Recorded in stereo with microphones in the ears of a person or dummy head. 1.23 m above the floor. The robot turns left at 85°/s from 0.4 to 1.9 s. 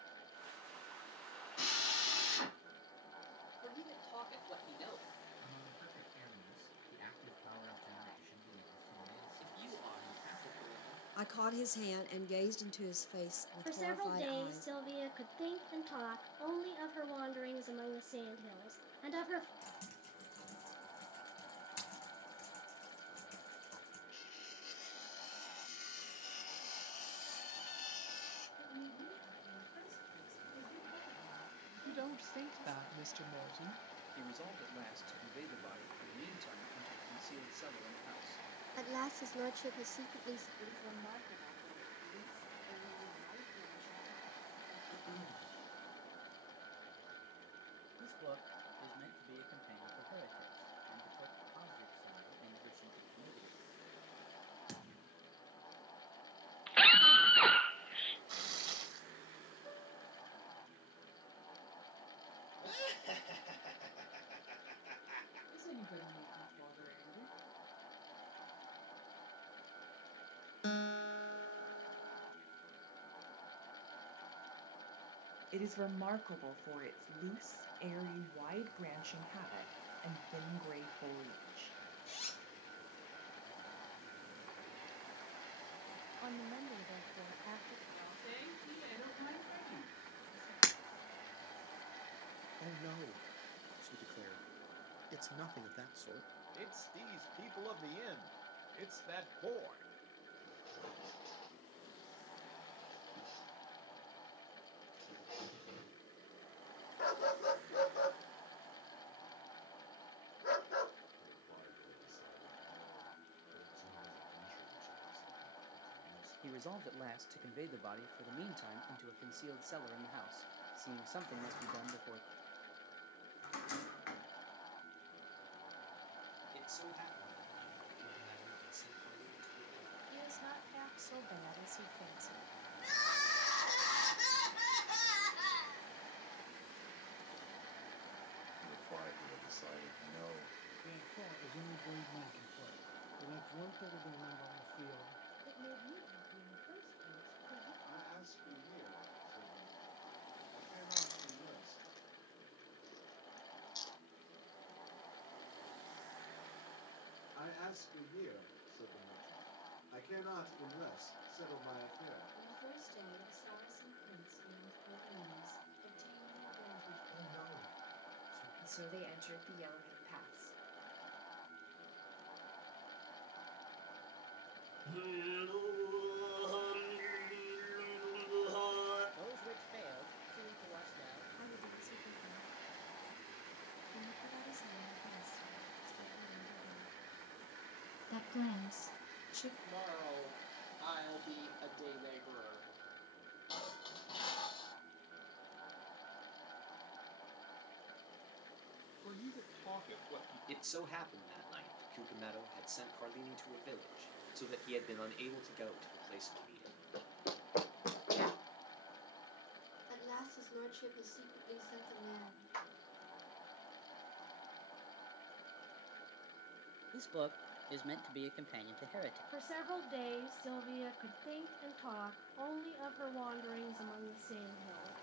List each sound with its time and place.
1.6 s a drill: 75° left (ahead or behind), 3 m
3.6 s a man speaking: 30° left (ahead or behind), 3.5 m
5.4 s a man speaking: 45° left (ahead or behind), 4.5 m
9.4 s a man speaking: 40° right (ahead or behind), 2 m
11.2 s a woman speaking: 60° left (ahead or behind), 0.7 m
13.7 s a woman speaking: centre (ahead or behind), 1.0 m
19.6 s typing on a keyboard: 50° left (ahead or behind), 3.5 m
24.1 s cutlery clinking: 45° left (ahead or behind), 0.9 m
28.6 s a woman speaking: 50° left (ahead or behind), 4.5 m
31.8 s a woman speaking: 45° right (ahead or behind), 0.5 m
34.1 s a man speaking: centre (ahead or behind), 1.9 m
38.8 s a woman speaking: 15° right (ahead or behind), 0.5 m
40.6 s a woman speaking: 35° right (ahead or behind), 2.5 m
44.9 s throat clearing: 30° left (ahead or behind), 3 m
48.0 s a man speaking: 65° right (ahead or behind), 1.1 m
54.7 s a thud: centre (ahead or behind), 1.9 m
56.7 s a scream: 5° left (ahead or behind), 1.0 m
58.3 s tearing paper: 25° right (ahead or behind), 1.7 m
59.6 s a piano: 30° left (ahead or behind), 3.5 m
62.6 s laughter: 40° left (ahead or behind), 4.5 m
65.5 s a woman speaking: 45° left (ahead or behind), 1.1 m
70.6 s a guitar: 55° left (ahead or behind), 1.0 m
75.5 s a woman speaking: 60° right (ahead or behind), 1.3 m
82.1 s a zipper: 25° left (ahead or behind), 0.9 m
86.2 s a woman speaking: 50° right (ahead or behind), 0.6 m
87.9 s a woman speaking: 55° left (ahead or behind), 4.5 m
90.6 s breaking glass: 25° left (ahead or behind), 0.8 m
92.6 s a man speaking: 35° right (ahead or behind), 0.6 m
96.5 s a man speaking: 20° right (ahead or behind), 1.4 m
100.3 s a squeak: 30° left (ahead or behind), 3.5 m
107.0 s a dog barking: 55° left (ahead or behind), 1.1 m
111.2 s a man speaking: 45° left (ahead or behind), 4.5 m
116.4 s a man speaking: 25° right (ahead or behind), 0.8 m
121.2 s a drawer: 50° left (ahead or behind), 1.7 m
126.5 s a man speaking: 25° right (ahead or behind), 4 m
130.1 s a woman speaking: 65° right (ahead or behind), 1.2 m
132.8 s crying: 65° left (ahead or behind), 2.5 m
138.6 s a man speaking: 5° right (ahead or behind), 2.5 m
140.8 s a man speaking: 20° left (ahead or behind), 1.3 m
145.4 s a woman speaking: 20° right (ahead or behind), 1.4 m
147.8 s a man speaking: 40° left (ahead or behind), 4.5 m
150.9 s chewing: 15° left (ahead or behind), 0.5 m
157.3 s a man speaking: 85° left, 3 m
162.3 s a woman speaking: 60° left (ahead or behind), 3.5 m
167.1 s a man speaking: 25° left (ahead or behind), 4.5 m
168.6 s a woman speaking: 10° right (ahead or behind), 2.5 m
174.8 s singing: 25° right (ahead or behind), 4 m
179.2 s a man speaking: centre (ahead or behind), 0.9 m
181.4 s a woman speaking: 65° left (ahead or behind), 1.4 m
188.1 s a woman speaking: 70° left (ahead or behind), 0.8 m
189.6 s a woman speaking: 30° right (ahead or behind), 2.5 m
193.5 s dishes clattering: 30° left (ahead or behind), 0.6 m
199.0 s a man speaking: 25° left (ahead or behind), 1.5 m
200.5 s a man speaking: 5° left (ahead or behind), 2.5 m
206.3 s running footsteps: 60° left (ahead or behind), 4 m; by 208.4 s 45° left (ahead or behind), 3.5 m
209.9 s a woman speaking: 75° left (ahead or behind), 3.5 m
212.5 s a clap: 45° left (ahead or behind), 4 m
216.9 s a man speaking: 35° right (ahead or behind), 0.5 m
219.3 s a woman speaking: 10° right (ahead or behind), 1.0 m